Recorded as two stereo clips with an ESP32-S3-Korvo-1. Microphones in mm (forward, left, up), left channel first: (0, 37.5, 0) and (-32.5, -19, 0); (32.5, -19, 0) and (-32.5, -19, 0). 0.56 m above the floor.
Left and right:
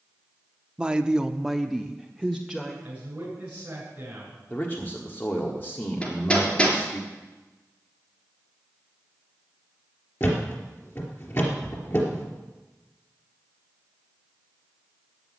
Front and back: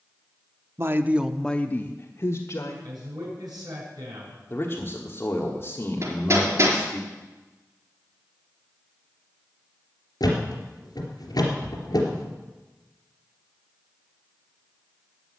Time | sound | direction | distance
0.8 | a woman speaking | 175° left | 0.9 m
2.8 | a man speaking | 175° left | 7 m
4.5 | a man speaking | 20° left | 1.5 m
6.0 | hammering | 135° left | 4 m
10.2 | a thud | 10° left | 3 m